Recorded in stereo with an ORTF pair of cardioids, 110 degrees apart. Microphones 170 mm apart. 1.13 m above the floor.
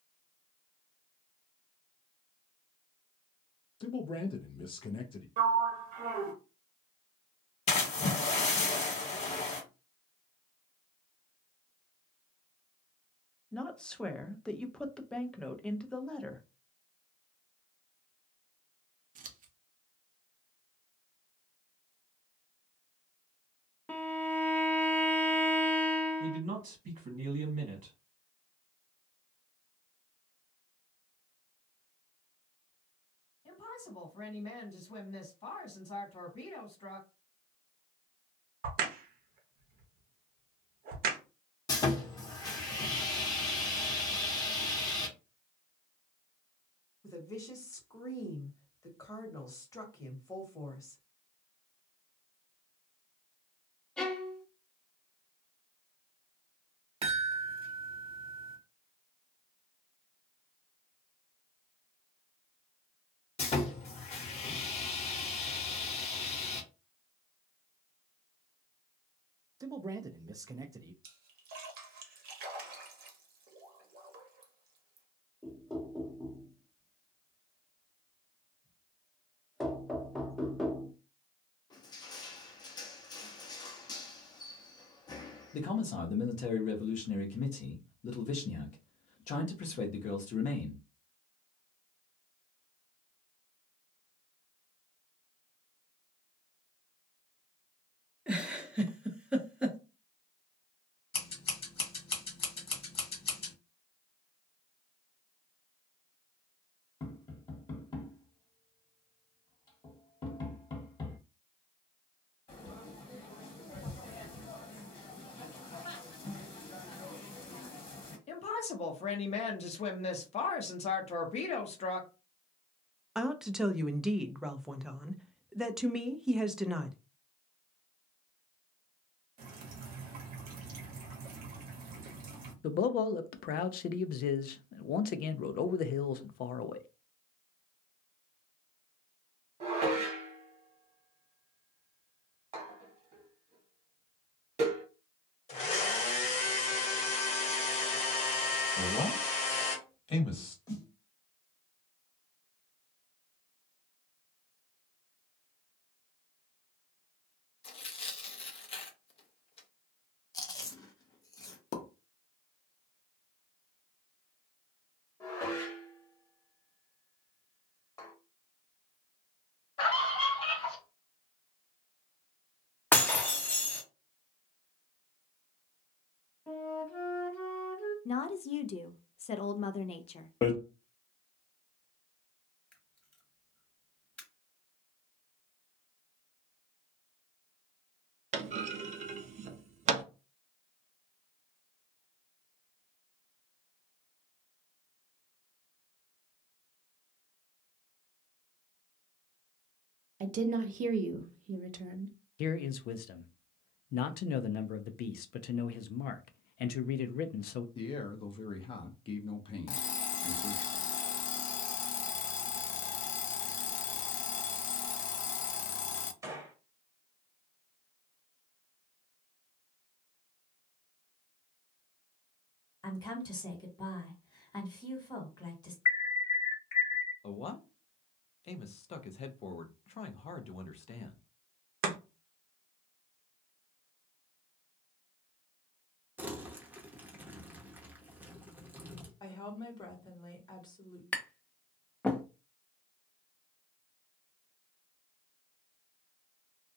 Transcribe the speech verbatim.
Symbol branded in Miss Schenectady. Not swear that you put the banknote into the letter. He did not speak for nearly a minute. Impossible for any man to swim this far since our torpedo struck. With a vicious scream, the cardinal struck him full force. Symbol branded in Miss Schenectady. The commissar of the Military Revolutionary Committee, Little Vishniak, tried to persuade the girls to remain. Impossible for any man to swim this far since our torpedo struck. I ought to tell you indeed, Ralph went on, that to me he has denied. Above all, up the proud city of Ziz, and once again rode over the hills and far away. Amos. Not as you do, said Old Mother Nature. I did not hear you, he returned. Here is wisdom, not to know the number of the beast, but to know his mark, and to read it written so... The air, though very hot, gave no pain. I'm come to say goodbye, and few folk like to... A what? Amos stuck his head forward, trying hard to understand. I held my breath and lay absolute.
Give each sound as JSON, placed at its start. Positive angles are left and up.
{"t": 3.8, "sound": "a man speaking", "azimuth_deg": 30, "distance_m": 0.6}
{"t": 5.4, "sound": "a sliding door", "azimuth_deg": -60, "distance_m": 0.9}
{"t": 7.7, "sound": "a splash", "azimuth_deg": 45, "distance_m": 1.3}
{"t": 13.5, "sound": "a woman speaking", "azimuth_deg": 5, "distance_m": 0.6}
{"t": 19.1, "sound": "scissors", "azimuth_deg": -55, "distance_m": 0.6}
{"t": 23.9, "sound": "a violin", "azimuth_deg": 10, "distance_m": 0.7}
{"t": 26.2, "sound": "a man speaking", "azimuth_deg": -50, "distance_m": 1.4}
{"t": 33.5, "sound": "a woman speaking", "azimuth_deg": 35, "distance_m": 1.5}
{"t": 38.6, "sound": "a crack", "azimuth_deg": -65, "distance_m": 0.8}
{"t": 41.7, "sound": "sawing", "azimuth_deg": 25, "distance_m": 1.0}
{"t": 47.0, "sound": "a woman speaking", "azimuth_deg": 20, "distance_m": 1.2}
{"t": 54.0, "sound": "a violin", "azimuth_deg": 5, "distance_m": 0.6}
{"t": 57.0, "sound": "a chime", "azimuth_deg": -35, "distance_m": 1.2}
{"t": 63.4, "sound": "sawing", "azimuth_deg": 40, "distance_m": 1.1}
{"t": 69.6, "sound": "a man speaking", "azimuth_deg": -20, "distance_m": 0.5}
{"t": 71.0, "sound": "a splash", "azimuth_deg": -65, "distance_m": 0.9}
{"t": 75.4, "sound": "knocking", "azimuth_deg": 0, "distance_m": 0.7}
{"t": 81.7, "sound": "crushing", "azimuth_deg": 25, "distance_m": 0.8}
{"t": 85.5, "sound": "a man speaking", "azimuth_deg": 50, "distance_m": 0.8}
{"t": 98.3, "sound": "a giggle", "azimuth_deg": -5, "distance_m": 0.7}
{"t": 101.1, "sound": "scissors", "azimuth_deg": 35, "distance_m": 1.5}
{"t": 107.0, "sound": "tapping", "azimuth_deg": 30, "distance_m": 1.3}
{"t": 112.5, "sound": "frying", "azimuth_deg": 35, "distance_m": 1.4}
{"t": 118.3, "sound": "a woman speaking", "azimuth_deg": 40, "distance_m": 0.8}
{"t": 123.2, "sound": "a woman speaking", "azimuth_deg": -5, "distance_m": 0.5}
{"t": 129.4, "sound": "dripping", "azimuth_deg": -65, "distance_m": 0.9}
{"t": 132.6, "sound": "a man speaking", "azimuth_deg": 65, "distance_m": 0.5}
{"t": 139.6, "sound": "dishes clattering", "azimuth_deg": -45, "distance_m": 1.3}
{"t": 145.5, "sound": "a blender", "azimuth_deg": 40, "distance_m": 1.2}
{"t": 148.8, "sound": "a man speaking", "azimuth_deg": 35, "distance_m": 1.4}
{"t": 150.7, "sound": "a snare drum", "azimuth_deg": 20, "distance_m": 1.1}
{"t": 157.6, "sound": "tearing paper", "azimuth_deg": 40, "distance_m": 0.7}
{"t": 160.3, "sound": "chewing", "azimuth_deg": 20, "distance_m": 0.7}
{"t": 161.7, "sound": "a pop", "azimuth_deg": 65, "distance_m": 0.8}
{"t": 165.2, "sound": "dishes clattering", "azimuth_deg": 20, "distance_m": 1.1}
{"t": 169.8, "sound": "a scream", "azimuth_deg": 35, "distance_m": 1.5}
{"t": 172.9, "sound": "breaking glass", "azimuth_deg": 10, "distance_m": 0.8}
{"t": 176.5, "sound": "a flute", "azimuth_deg": 10, "distance_m": 1.1}
{"t": 178.1, "sound": "a woman speaking", "azimuth_deg": 40, "distance_m": 0.5}
{"t": 180.4, "sound": "hammering", "azimuth_deg": 25, "distance_m": 0.8}
{"t": 182.7, "sound": "a camera shutter", "azimuth_deg": 10, "distance_m": 1.1}
{"t": 188.3, "sound": "a clunk", "azimuth_deg": -45, "distance_m": 0.6}
{"t": 200.2, "sound": "a woman speaking", "azimuth_deg": -55, "distance_m": 0.6}
{"t": 202.4, "sound": "a man speaking", "azimuth_deg": 70, "distance_m": 0.5}
{"t": 207.8, "sound": "a man speaking", "azimuth_deg": 35, "distance_m": 0.7}
{"t": 209.7, "sound": "an alarm clock", "azimuth_deg": 65, "distance_m": 0.5}
{"t": 216.2, "sound": "a gunshot", "azimuth_deg": -20, "distance_m": 1.0}
{"t": 222.8, "sound": "a woman speaking", "azimuth_deg": 25, "distance_m": 1.3}
{"t": 225.8, "sound": "an alarm", "azimuth_deg": 50, "distance_m": 1.2}
{"t": 227.2, "sound": "a man speaking", "azimuth_deg": 40, "distance_m": 0.6}
{"t": 231.8, "sound": "chopping", "azimuth_deg": -70, "distance_m": 0.7}
{"t": 236.2, "sound": "crumpling", "azimuth_deg": -10, "distance_m": 0.9}
{"t": 239.2, "sound": "a woman speaking", "azimuth_deg": 25, "distance_m": 1.1}
{"t": 241.1, "sound": "tapping", "azimuth_deg": 10, "distance_m": 0.6}